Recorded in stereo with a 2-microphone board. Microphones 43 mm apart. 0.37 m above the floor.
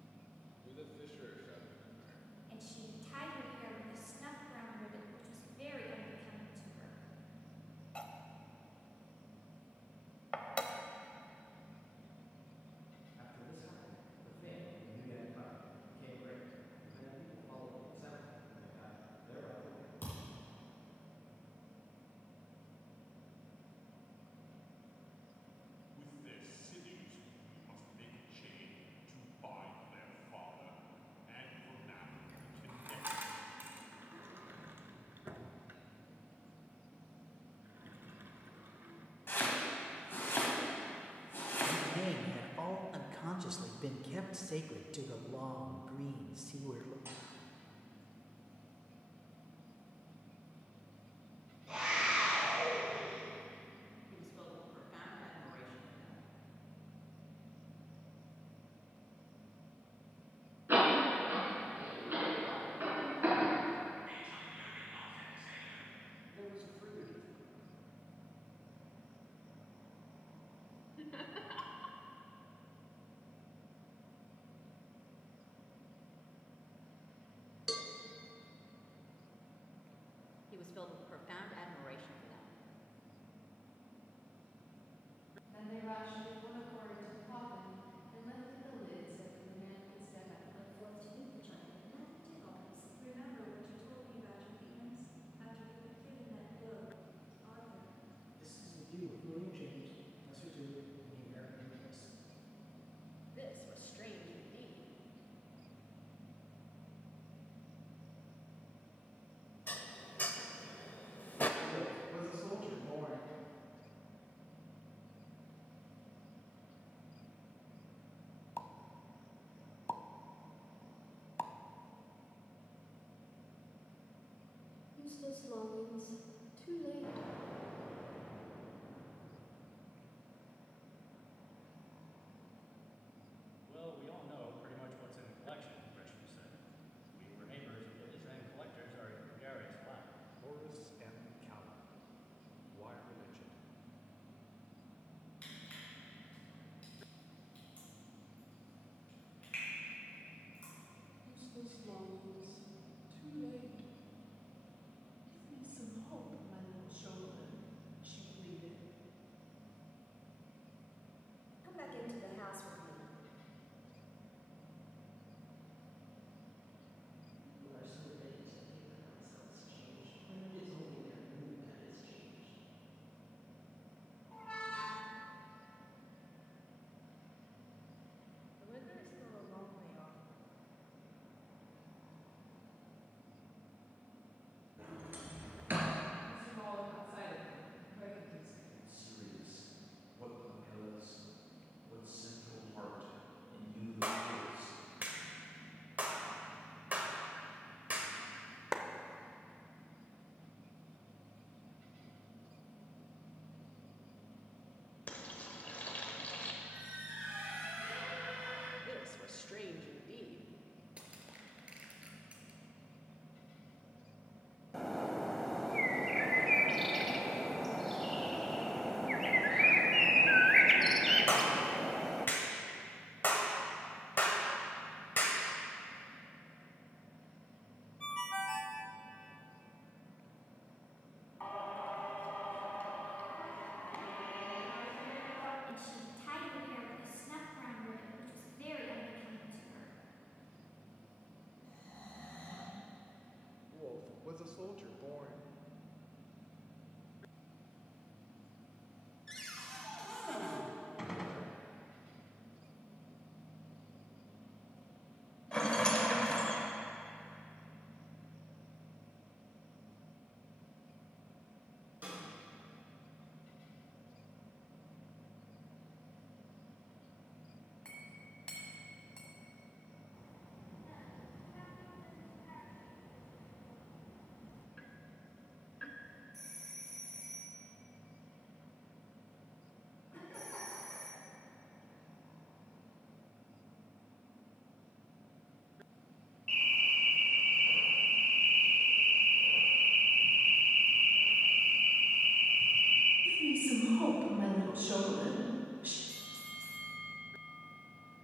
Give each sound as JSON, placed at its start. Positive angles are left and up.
{"t": 0.7, "sound": "a man speaking", "side_deg": 15, "distance_m": 1.4}
{"t": 2.5, "sound": "a woman speaking", "side_deg": -5, "distance_m": 1.6}
{"t": 8.0, "sound": "cutlery clinking", "side_deg": 30, "distance_m": 0.9}
{"t": 13.2, "sound": "a man speaking", "side_deg": 60, "distance_m": 3.5}
{"t": 20.0, "sound": "a thud", "side_deg": 65, "distance_m": 4.0}
{"t": 25.9, "sound": "a man speaking", "side_deg": 30, "distance_m": 1.9}
{"t": 32.0, "sound": "a dropped coin", "side_deg": -55, "distance_m": 1.3}
{"t": 33.9, "sound": "a sliding door", "side_deg": -70, "distance_m": 0.8}
{"t": 39.3, "sound": "chopping", "side_deg": 65, "distance_m": 2.0}
{"t": 41.6, "sound": "a man speaking", "side_deg": -15, "distance_m": 0.9}
{"t": 47.0, "sound": "a thud", "side_deg": -75, "distance_m": 1.8}
{"t": 51.7, "sound": "a scream", "side_deg": -15, "distance_m": 4.0}
{"t": 54.1, "sound": "a woman speaking", "side_deg": 0, "distance_m": 3.0}
{"t": 60.7, "sound": "a door slam", "side_deg": -70, "distance_m": 3.5}
{"t": 64.1, "sound": "whispering", "side_deg": -35, "distance_m": 3.5}
{"t": 66.3, "sound": "a man speaking", "side_deg": -30, "distance_m": 2.5}
{"t": 71.0, "sound": "laughter", "side_deg": 30, "distance_m": 1.1}
{"t": 77.7, "sound": "a cowbell", "side_deg": -5, "distance_m": 1.0}
{"t": 80.5, "sound": "a woman speaking", "side_deg": 25, "distance_m": 0.9}
{"t": 85.5, "sound": "a woman speaking", "side_deg": 50, "distance_m": 2.5}
{"t": 90.5, "sound": "a woman speaking", "side_deg": 35, "distance_m": 4.0}
{"t": 93.0, "sound": "a woman speaking", "side_deg": -25, "distance_m": 4.0}
{"t": 98.4, "sound": "a man speaking", "side_deg": 10, "distance_m": 2.0}
{"t": 103.3, "sound": "a woman speaking", "side_deg": 45, "distance_m": 1.4}
{"t": 109.7, "sound": "dishes clattering", "side_deg": 50, "distance_m": 0.7}
{"t": 111.6, "sound": "a woman speaking", "side_deg": -40, "distance_m": 3.5}
{"t": 118.6, "sound": "a pop", "side_deg": 65, "distance_m": 0.5}
{"t": 125.0, "sound": "a woman speaking", "side_deg": 40, "distance_m": 1.1}
{"t": 127.0, "sound": "an explosion", "side_deg": 40, "distance_m": 2.5}
{"t": 133.7, "sound": "a man speaking", "side_deg": 20, "distance_m": 1.6}
{"t": 140.4, "sound": "a man speaking", "side_deg": -15, "distance_m": 1.2}
{"t": 145.4, "sound": "crushing", "side_deg": 35, "distance_m": 4.5}
{"t": 151.2, "sound": "a woman speaking", "side_deg": -45, "distance_m": 1.9}
{"t": 155.3, "sound": "a woman speaking", "side_deg": -40, "distance_m": 2.0}
{"t": 161.6, "sound": "a woman speaking", "side_deg": 50, "distance_m": 1.7}
{"t": 167.4, "sound": "a woman speaking", "side_deg": -60, "distance_m": 4.5}
{"t": 174.3, "sound": "a squeak", "side_deg": 25, "distance_m": 0.6}
{"t": 178.6, "sound": "a woman speaking", "side_deg": 30, "distance_m": 1.5}
{"t": 184.8, "sound": "a sliding door", "side_deg": -55, "distance_m": 2.5}
{"t": 186.3, "sound": "a woman speaking", "side_deg": -30, "distance_m": 3.5}
{"t": 188.7, "sound": "a man speaking", "side_deg": -50, "distance_m": 2.5}
{"t": 194.0, "sound": "a clap", "side_deg": -45, "distance_m": 1.4}
{"t": 198.7, "sound": "a clap", "side_deg": -15, "distance_m": 0.8}
{"t": 205.1, "sound": "frying", "side_deg": 45, "distance_m": 1.1}
{"t": 206.6, "sound": "a squeak", "side_deg": -65, "distance_m": 5.0}
{"t": 208.8, "sound": "a woman speaking", "side_deg": 20, "distance_m": 0.8}
{"t": 211.0, "sound": "crushing", "side_deg": -30, "distance_m": 1.5}
{"t": 214.7, "sound": "a bird", "side_deg": 5, "distance_m": 0.8}
{"t": 221.3, "sound": "a clap", "side_deg": 55, "distance_m": 1.5}
{"t": 228.0, "sound": "a ringtone", "side_deg": 20, "distance_m": 1.2}
{"t": 231.4, "sound": "singing", "side_deg": 45, "distance_m": 1.2}
{"t": 235.7, "sound": "a woman speaking", "side_deg": 40, "distance_m": 3.0}
{"t": 241.6, "sound": "snoring", "side_deg": 45, "distance_m": 2.5}
{"t": 243.7, "sound": "a woman speaking", "side_deg": -25, "distance_m": 1.0}
{"t": 249.3, "sound": "a cupboard door", "side_deg": 15, "distance_m": 1.4}
{"t": 251.0, "sound": "a gunshot", "side_deg": -10, "distance_m": 1.1}
{"t": 255.5, "sound": "a rattle", "side_deg": 25, "distance_m": 1.6}
{"t": 262.0, "sound": "a snare drum", "side_deg": -45, "distance_m": 4.5}
{"t": 267.9, "sound": "a clink", "side_deg": 20, "distance_m": 1.8}
{"t": 270.1, "sound": "a child speaking", "side_deg": 60, "distance_m": 2.0}
{"t": 274.8, "sound": "ticking", "side_deg": 20, "distance_m": 0.9}
{"t": 276.3, "sound": "a doorbell", "side_deg": 5, "distance_m": 1.6}
{"t": 280.1, "sound": "laughter", "side_deg": 55, "distance_m": 3.5}
{"t": 286.5, "sound": "an alarm", "side_deg": 35, "distance_m": 2.0}
{"t": 293.2, "sound": "a woman speaking", "side_deg": -50, "distance_m": 3.0}
{"t": 296.1, "sound": "a bell", "side_deg": -20, "distance_m": 3.0}